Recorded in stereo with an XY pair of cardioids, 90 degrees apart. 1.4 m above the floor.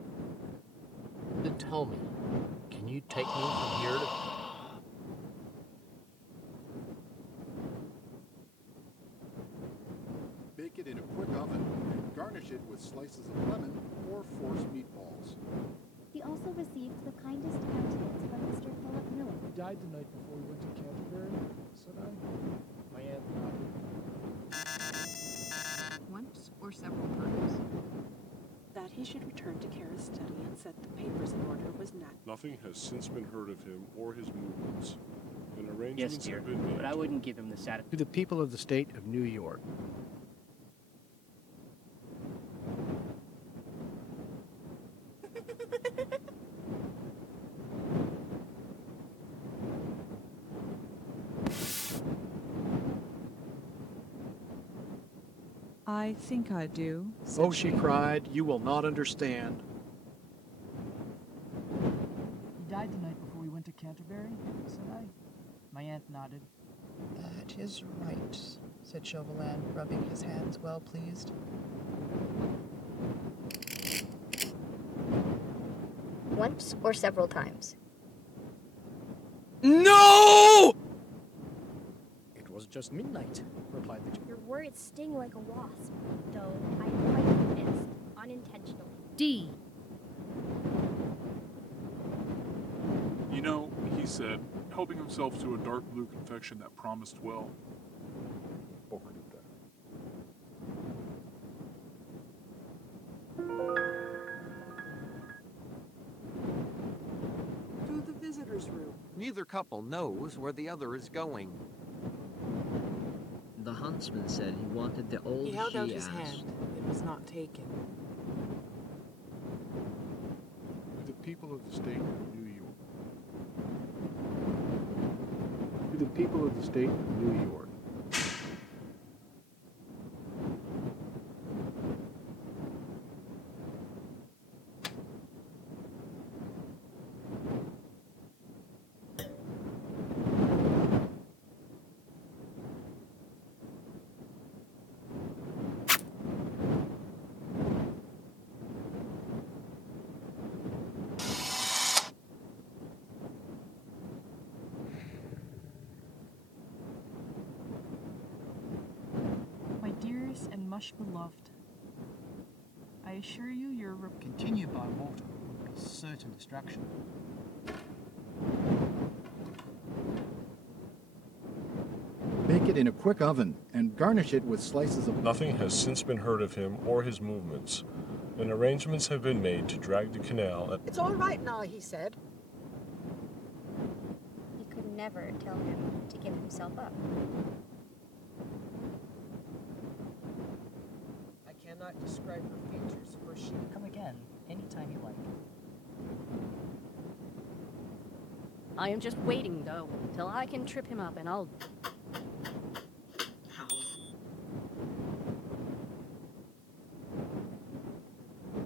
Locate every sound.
1.4 s a man speaking: 45° right; by 4.1 s 10° right
3.1 s breathing: 30° left
10.6 s a man speaking: 25° left
16.1 s a woman speaking: 50° left
19.4 s a man speaking: 20° right
24.5 s an alarm: 45° left
26.1 s a woman speaking: 10° right
28.7 s a woman speaking: 30° right
32.2 s a man speaking: 55° right
36.0 s a man speaking: 55° right
37.9 s a man speaking: 65° left
45.2 s laughter: 45° right
51.5 s a hiss: 10° left
55.9 s a woman speaking: 5° right
57.4 s a man speaking: 55° right
62.6 s a man speaking: 15° right
67.2 s a woman speaking: 20° right
73.5 s a camera shutter: 10° right
76.4 s a woman speaking: 60° left
79.6 s a shout: 15° left
82.3 s a man speaking: 10° left
84.3 s a woman speaking: 35° right
89.2 s a woman speaking: straight ahead
93.3 s a man speaking: 55° right
98.7 s a man speaking: 15° right
103.4 s a piano: 60° right
107.9 s a woman speaking: 25° right
109.2 s a woman speaking: straight ahead
113.6 s a man speaking: 60° left
115.4 s a woman speaking: straight ahead
121.0 s a man speaking: 30° left
125.9 s a man speaking: 30° right
128.0 s a clap: 35° left
134.8 s a microwave: 55° left
139.2 s a clunk: 30° left
145.9 s a zipper: 45° left
151.2 s a drill: 10° right
154.8 s a whoosh: 55° left
159.8 s a woman speaking: 15° right
164.2 s a man speaking: 30° left
167.7 s a sliding door: straight ahead
172.5 s a man speaking: 55° right
175.2 s a man speaking: 5° right
180.9 s a woman speaking: 15° right
184.6 s a woman speaking: 55° left
191.5 s a woman speaking: 25° right
193.7 s a man speaking: 40° left
198.8 s a woman speaking: 35° left
201.6 s a whoosh: 55° left
203.7 s a bicycle bell: 5° right